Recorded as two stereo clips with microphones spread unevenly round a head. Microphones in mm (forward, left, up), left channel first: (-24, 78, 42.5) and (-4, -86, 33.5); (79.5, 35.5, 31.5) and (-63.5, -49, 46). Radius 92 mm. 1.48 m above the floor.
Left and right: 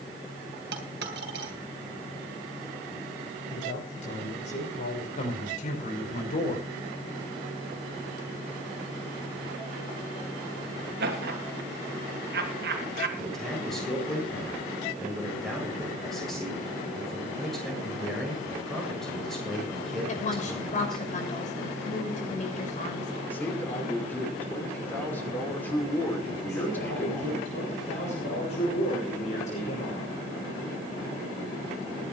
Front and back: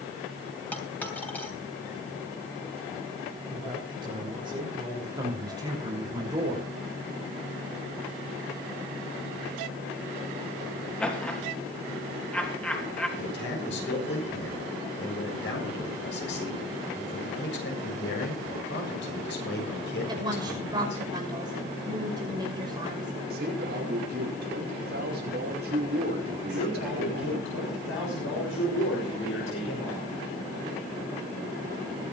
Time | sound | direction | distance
0.7 | a dropped coin | 50° right | 3 m
3.5 | a man speaking | 145° left | 6 m
5.2 | a man speaking | 140° left | 5 m
11.0 | laughter | 55° right | 3 m
13.2 | a man speaking | 10° left | 7 m
20.1 | a woman speaking | 145° left | 6 m
23.3 | a man speaking | 175° left | 5.5 m
26.5 | a man speaking | 45° left | 6.5 m